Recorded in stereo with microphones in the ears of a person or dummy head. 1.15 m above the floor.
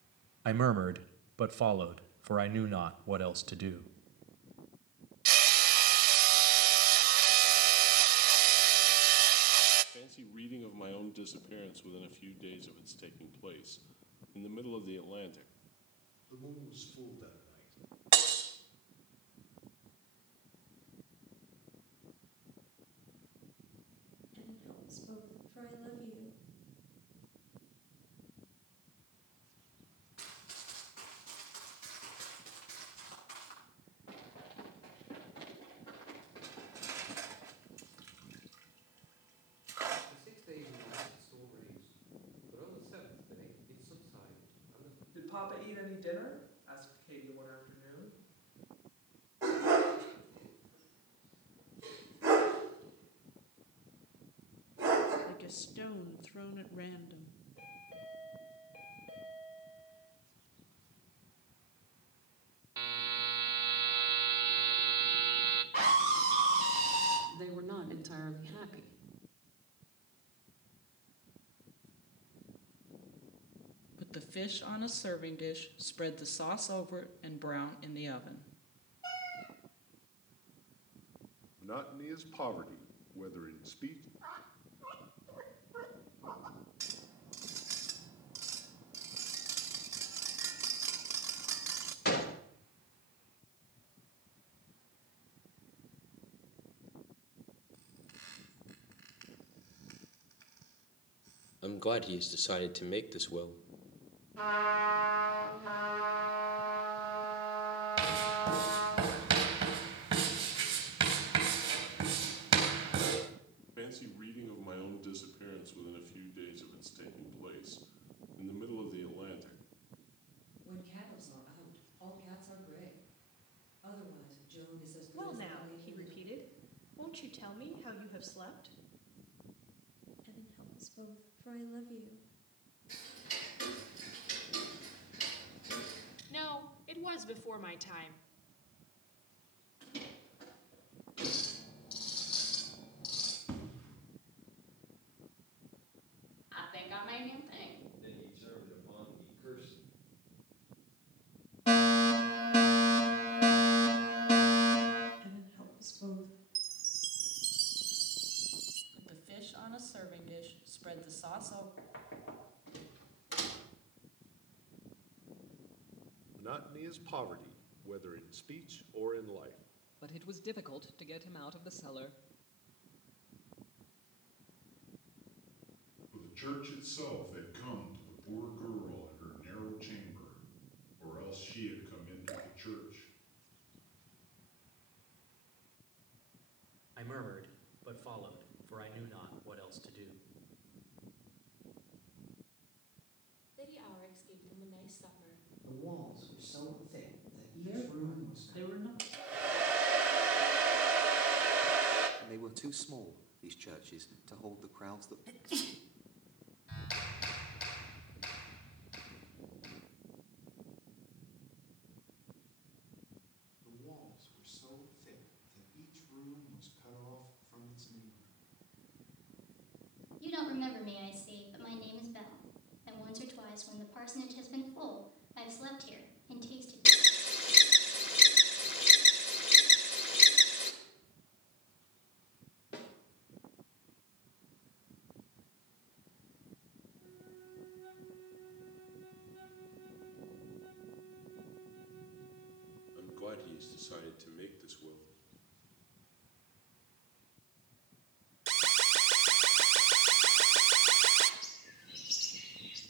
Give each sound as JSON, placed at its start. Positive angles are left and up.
{"t": 0.5, "sound": "a man speaking", "side_deg": -85, "distance_m": 0.6}
{"t": 5.2, "sound": "hammering", "side_deg": -55, "distance_m": 0.5}
{"t": 9.9, "sound": "a man speaking", "side_deg": 35, "distance_m": 0.8}
{"t": 16.3, "sound": "a man speaking", "side_deg": 75, "distance_m": 5.0}
{"t": 18.1, "sound": "breaking glass", "side_deg": -25, "distance_m": 2.5}
{"t": 24.3, "sound": "a woman speaking", "side_deg": 65, "distance_m": 6.5}
{"t": 30.2, "sound": "running footsteps", "side_deg": 55, "distance_m": 7.0}
{"t": 36.4, "sound": "cutlery clinking", "side_deg": -15, "distance_m": 0.8}
{"t": 40.1, "sound": "a man speaking", "side_deg": -15, "distance_m": 4.5}
{"t": 45.1, "sound": "a woman speaking", "side_deg": 75, "distance_m": 8.5}
{"t": 49.4, "sound": "a dog barking", "side_deg": -10, "distance_m": 7.0}
{"t": 55.3, "sound": "a woman speaking", "side_deg": 60, "distance_m": 0.8}
{"t": 57.6, "sound": "a chime", "side_deg": 70, "distance_m": 5.0}
{"t": 62.8, "sound": "a buzzer", "side_deg": -15, "distance_m": 0.7}
{"t": 65.7, "sound": "a scream", "side_deg": 55, "distance_m": 8.5}
{"t": 67.3, "sound": "a woman speaking", "side_deg": -15, "distance_m": 2.5}
{"t": 74.0, "sound": "a woman speaking", "side_deg": 55, "distance_m": 1.0}
{"t": 79.0, "sound": "a cat meowing", "side_deg": 25, "distance_m": 3.0}
{"t": 81.6, "sound": "a man speaking", "side_deg": 20, "distance_m": 1.4}
{"t": 84.2, "sound": "a squeak", "side_deg": -20, "distance_m": 2.0}
{"t": 86.8, "sound": "a clink", "side_deg": -15, "distance_m": 0.9}
{"t": 92.0, "sound": "a gunshot", "side_deg": 50, "distance_m": 1.0}
{"t": 97.7, "sound": "a squeak", "side_deg": 20, "distance_m": 2.5}
{"t": 101.6, "sound": "a man speaking", "side_deg": 35, "distance_m": 0.8}
{"t": 104.4, "sound": "a trumpet", "side_deg": 10, "distance_m": 7.5}
{"t": 108.0, "sound": "writing", "side_deg": -30, "distance_m": 3.0}
{"t": 113.8, "sound": "a man speaking", "side_deg": 25, "distance_m": 2.5}
{"t": 120.6, "sound": "a woman speaking", "side_deg": 50, "distance_m": 6.0}
{"t": 125.1, "sound": "a woman speaking", "side_deg": 30, "distance_m": 2.5}
{"t": 130.2, "sound": "a woman speaking", "side_deg": 45, "distance_m": 2.0}
{"t": 132.9, "sound": "ticking", "side_deg": 45, "distance_m": 3.5}
{"t": 136.3, "sound": "a woman speaking", "side_deg": 40, "distance_m": 1.2}
{"t": 139.8, "sound": "a door slam", "side_deg": 30, "distance_m": 8.0}
{"t": 141.2, "sound": "a clink", "side_deg": 35, "distance_m": 6.5}
{"t": 143.5, "sound": "an explosion", "side_deg": 10, "distance_m": 4.0}
{"t": 146.5, "sound": "a woman speaking", "side_deg": 80, "distance_m": 9.0}
{"t": 148.0, "sound": "a man speaking", "side_deg": 80, "distance_m": 5.0}
{"t": 151.7, "sound": "a fire alarm", "side_deg": 35, "distance_m": 9.0}
{"t": 155.2, "sound": "a woman speaking", "side_deg": 40, "distance_m": 7.5}
{"t": 156.6, "sound": "a chime", "side_deg": -45, "distance_m": 1.0}
{"t": 158.9, "sound": "a woman speaking", "side_deg": -35, "distance_m": 2.5}
{"t": 161.8, "sound": "knocking", "side_deg": 65, "distance_m": 2.0}
{"t": 166.3, "sound": "a man speaking", "side_deg": -30, "distance_m": 1.1}
{"t": 170.0, "sound": "a man speaking", "side_deg": 30, "distance_m": 0.8}
{"t": 176.1, "sound": "a man speaking", "side_deg": 60, "distance_m": 10.0}
{"t": 182.3, "sound": "dripping", "side_deg": -45, "distance_m": 2.5}
{"t": 187.0, "sound": "a man speaking", "side_deg": -20, "distance_m": 3.0}
{"t": 193.6, "sound": "a woman speaking", "side_deg": 60, "distance_m": 4.5}
{"t": 195.7, "sound": "a man speaking", "side_deg": 80, "distance_m": 4.5}
{"t": 197.6, "sound": "a woman speaking", "side_deg": 70, "distance_m": 7.5}
{"t": 199.0, "sound": "a hair dryer", "side_deg": -5, "distance_m": 1.9}
{"t": 202.2, "sound": "a man speaking", "side_deg": -5, "distance_m": 1.3}
{"t": 205.3, "sound": "a sneeze", "side_deg": 5, "distance_m": 2.0}
{"t": 206.7, "sound": "a clap", "side_deg": 55, "distance_m": 6.0}
{"t": 213.6, "sound": "a man speaking", "side_deg": 70, "distance_m": 8.5}
{"t": 220.2, "sound": "a woman speaking", "side_deg": 75, "distance_m": 5.5}
{"t": 226.8, "sound": "an alarm", "side_deg": 35, "distance_m": 1.5}
{"t": 232.7, "sound": "a snare drum", "side_deg": 70, "distance_m": 3.0}
{"t": 237.0, "sound": "a flute", "side_deg": -25, "distance_m": 4.0}
{"t": 242.9, "sound": "a man speaking", "side_deg": 80, "distance_m": 3.0}
{"t": 248.5, "sound": "an alarm", "side_deg": -35, "distance_m": 0.9}
{"t": 251.4, "sound": "a bird", "side_deg": 55, "distance_m": 3.5}